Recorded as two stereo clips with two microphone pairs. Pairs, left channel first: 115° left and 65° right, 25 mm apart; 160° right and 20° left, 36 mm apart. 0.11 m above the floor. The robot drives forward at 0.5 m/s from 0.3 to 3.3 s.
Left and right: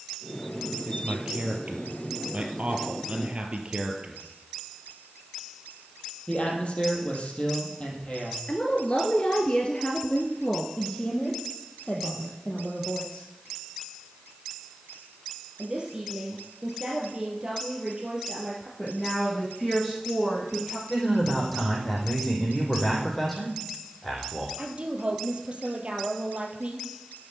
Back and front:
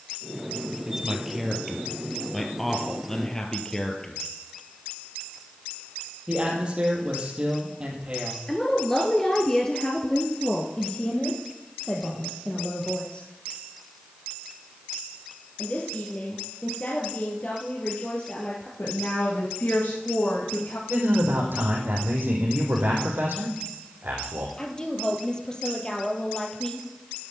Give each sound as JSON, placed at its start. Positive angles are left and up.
{"t": 0.9, "sound": "a man speaking", "azimuth_deg": -60, "distance_m": 2.5}
{"t": 6.3, "sound": "a man speaking", "azimuth_deg": 75, "distance_m": 4.0}
{"t": 8.5, "sound": "a woman speaking", "azimuth_deg": 125, "distance_m": 1.6}
{"t": 10.8, "sound": "a woman speaking", "azimuth_deg": 140, "distance_m": 3.0}
{"t": 15.6, "sound": "a woman speaking", "azimuth_deg": -120, "distance_m": 2.5}
{"t": 18.8, "sound": "a woman speaking", "azimuth_deg": 180, "distance_m": 6.0}
{"t": 20.9, "sound": "a man speaking", "azimuth_deg": 25, "distance_m": 4.5}
{"t": 24.6, "sound": "a woman speaking", "azimuth_deg": -95, "distance_m": 2.5}